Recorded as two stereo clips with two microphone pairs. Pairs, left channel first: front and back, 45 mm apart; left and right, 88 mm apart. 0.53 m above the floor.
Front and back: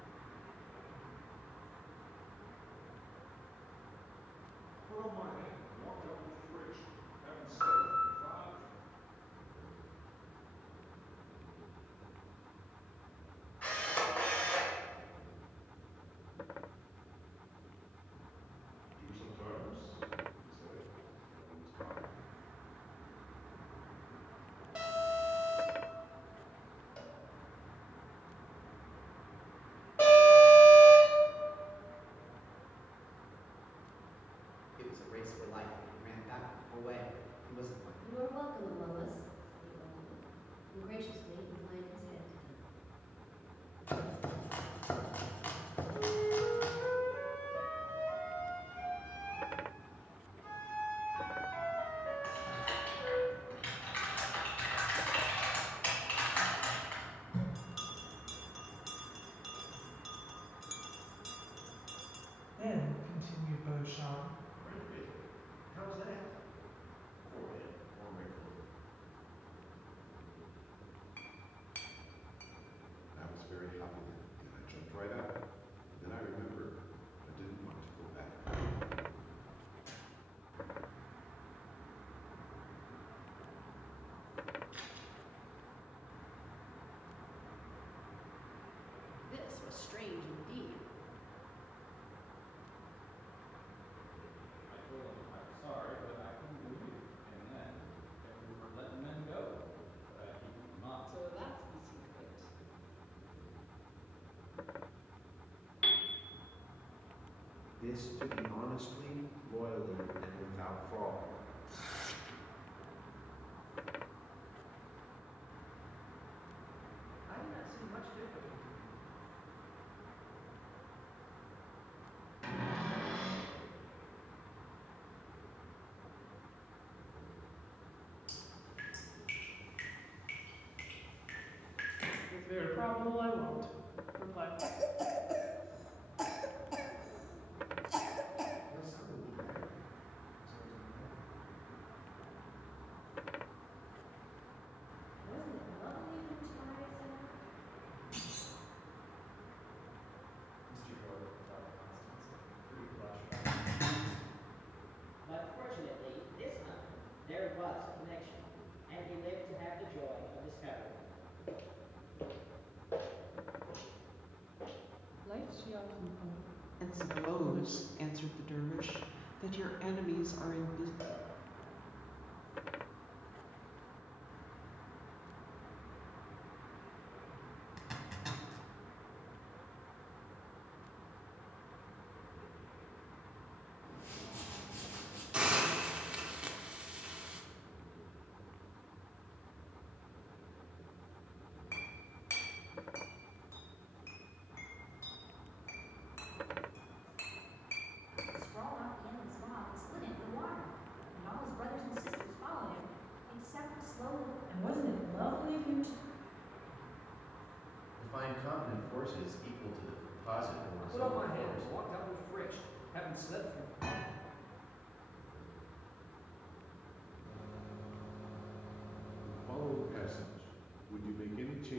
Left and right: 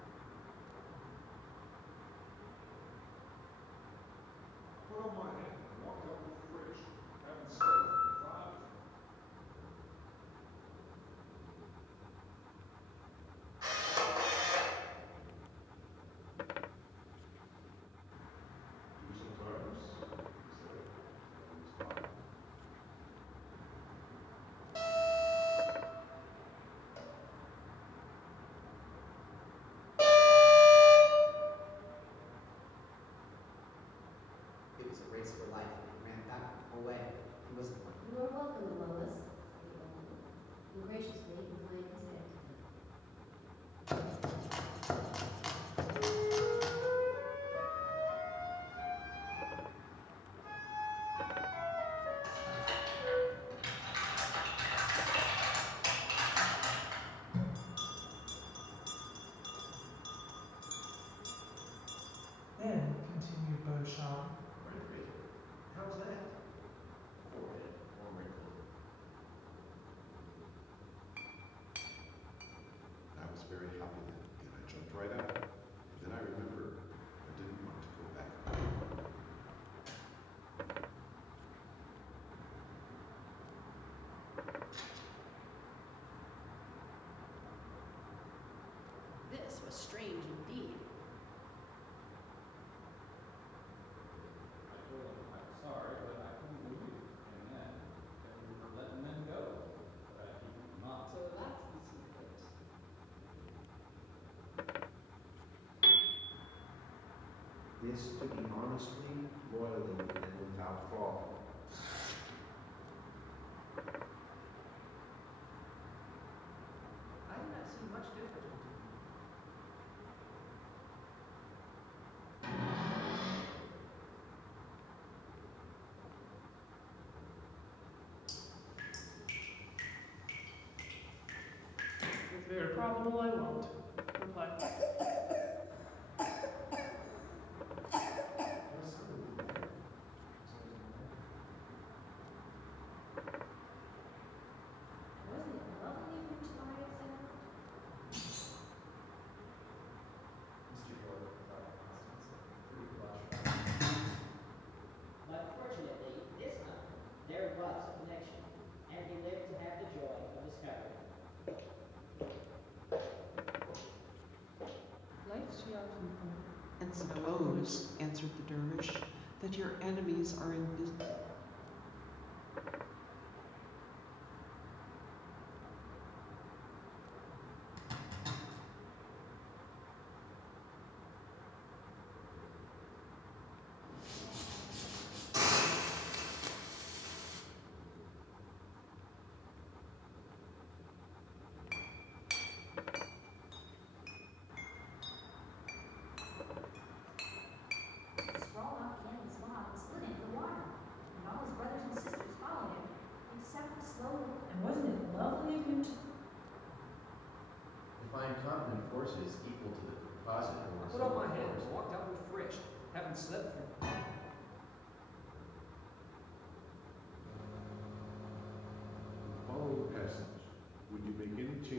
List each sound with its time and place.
4.8 s a man speaking: 155° right, 1.4 m; by 8.6 s 65° left, 2 m
7.6 s a piano: 40° right, 1.2 m
13.6 s a camera shutter: 55° right, 1.3 m
18.9 s a man speaking: 95° right, 2.5 m
24.8 s an alarm: 120° right, 1.3 m
27.0 s a cowbell: 55° left, 1.0 m
30.0 s an alarm: 35° left, 3 m
34.8 s a man speaking: 55° left, 1.5 m
38.0 s a woman speaking: 80° right, 1.5 m
43.9 s chopping: 10° left, 0.6 m
45.9 s a flute: 55° right, 1.3 m
52.2 s typing on a keyboard: 55° right, 1.8 m
57.5 s a bell: 100° left, 0.8 m
62.6 s a woman speaking: 145° right, 2.5 m
64.6 s a man speaking: 45° left, 2 m
71.2 s a clink: 25° right, 0.9 m
73.1 s a man speaking: 10° left, 1.1 m
78.4 s a door slam: 125° right, 1.8 m
79.9 s a dropped coin: 5° left, 2 m
84.7 s scissors: 130° right, 1.0 m
89.2 s a woman speaking: 5° left, 0.7 m
94.7 s a man speaking: 45° right, 1.9 m
101.1 s a woman speaking: 85° left, 2 m
105.8 s a piano: 65° left, 0.7 m
107.8 s a man speaking: 75° right, 1.3 m
111.7 s tearing paper: 85° right, 0.6 m
117.3 s a man speaking: 170° right, 1.3 m
122.4 s a cupboard door: 80° right, 2 m
128.3 s dripping: 50° left, 1.6 m
132.3 s a woman speaking: 5° left, 1.1 m
134.6 s a cough: 120° left, 0.6 m
138.7 s a man speaking: 65° left, 2.5 m
145.2 s a woman speaking: 10° left, 3 m
148.1 s a clunk: 70° right, 2.5 m
150.7 s a man speaking: 100° right, 1.9 m
153.3 s a zipper: 30° left, 1.6 m
155.2 s a man speaking: 70° left, 3 m
161.5 s footsteps: 45° left, 0.6 m; by 164.8 s 30° left, 2 m
165.2 s a woman speaking: 165° left, 0.7 m
166.8 s a woman speaking: 20° left, 0.7 m
171.0 s a cowbell: 15° right, 0.9 m
177.8 s a zipper: 100° right, 0.8 m
183.8 s a whoosh: 5° left, 1.7 m
185.3 s a hiss: 125° right, 0.6 m
191.7 s a clink: 5° right, 1.2 m
198.3 s a woman speaking: 120° right, 1.6 m
204.5 s a woman speaking: 155° right, 1.9 m
208.0 s a man speaking: 75° left, 2.5 m
210.8 s a man speaking: 15° left, 1.1 m
213.8 s a thud: 75° left, 2 m
217.2 s a microwave: 35° left, 1.7 m
219.2 s a man speaking: 40° right, 0.7 m